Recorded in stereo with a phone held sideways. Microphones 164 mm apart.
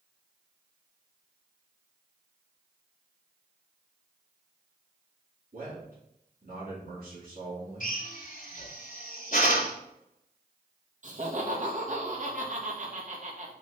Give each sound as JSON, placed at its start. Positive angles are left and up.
{"t": 5.5, "sound": "a man speaking", "side_deg": -65, "distance_m": 3.5}
{"t": 7.8, "sound": "a drill", "side_deg": 55, "distance_m": 1.6}
{"t": 11.0, "sound": "laughter", "side_deg": -50, "distance_m": 1.9}